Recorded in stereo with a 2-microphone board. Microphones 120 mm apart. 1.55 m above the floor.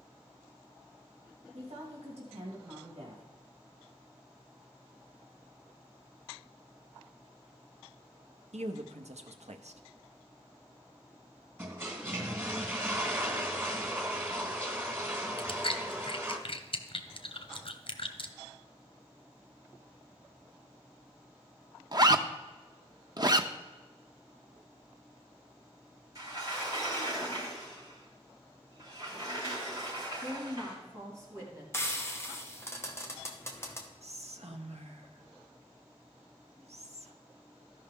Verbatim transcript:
He thought he could depend upon Bev. He knew the princess was placed. You're not false witness. Summer. Summer.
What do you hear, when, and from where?
1.5 s a woman speaking: 65° right (ahead or behind), 2.5 m
8.5 s a man speaking: 80° right, 0.8 m
11.6 s a toilet flushing: 20° right (ahead or behind), 1.7 m
15.4 s chewing: 55° left (ahead or behind), 0.7 m
21.9 s a zipper: 35° right (ahead or behind), 0.6 m
26.1 s a sliding door: 35° right (ahead or behind), 4 m
30.2 s a woman speaking: 25° right (ahead or behind), 3.5 m
31.7 s frying: 25° left (ahead or behind), 1.2 m
34.0 s whispering: 70° right (ahead or behind), 0.9 m